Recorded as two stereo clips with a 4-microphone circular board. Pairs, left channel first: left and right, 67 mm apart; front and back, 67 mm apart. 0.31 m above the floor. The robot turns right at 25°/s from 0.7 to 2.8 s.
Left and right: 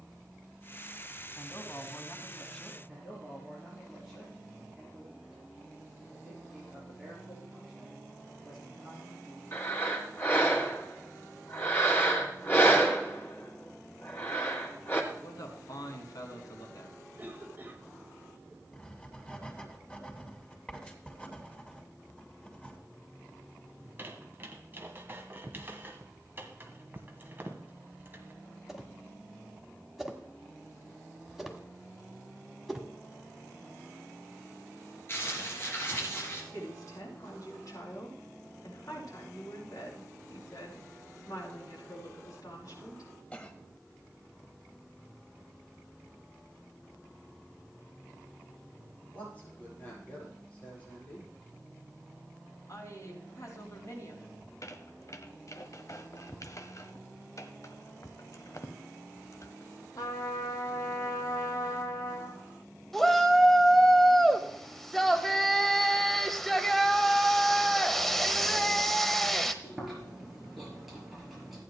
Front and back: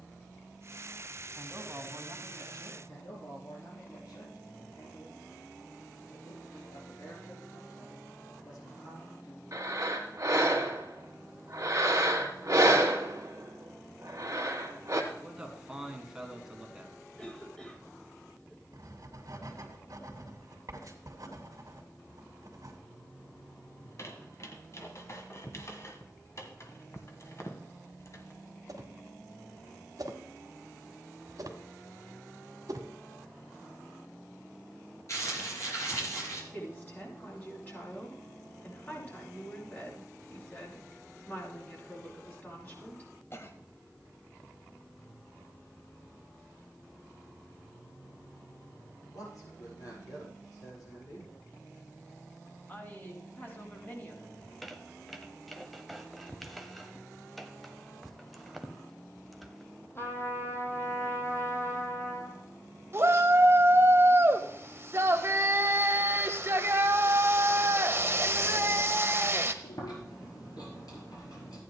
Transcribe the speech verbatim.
Hand over overlapping lecture. Hand over overlapping lecture. Thank you. At the very first time, was behind the... What a fine fellow to look at. It is ten, my dear child, and high time you were in bed, he said, smiling at her look of astonishment. What's a good man given, says Andy? I pass over many of them.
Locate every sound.
1.4 s a man speaking: 130° left, 2.5 m; by 2.8 s 165° left, 2.5 m
2.9 s a man speaking: 5° right, 5.5 m
9.5 s breathing: 145° left, 2 m
15.1 s a man speaking: 100° left, 2.5 m
17.2 s a cough: 65° right, 1.8 m
18.7 s writing: 160° left, 2.5 m
23.8 s a squeak: 35° right, 1.6 m
28.7 s a whoosh: 175° right, 1.4 m
35.1 s crumpling: 40° left, 4 m
36.5 s a woman speaking: 60° left, 5.5 m
43.3 s a cough: 25° left, 1.1 m
49.1 s a man speaking: 25° left, 7 m
52.7 s a woman speaking: 60° left, 3 m
54.4 s a squeak: 90° left, 0.9 m
60.0 s a trumpet: 60° left, 2 m
62.9 s a shout: 175° left, 1.0 m
69.6 s chewing: straight ahead, 5 m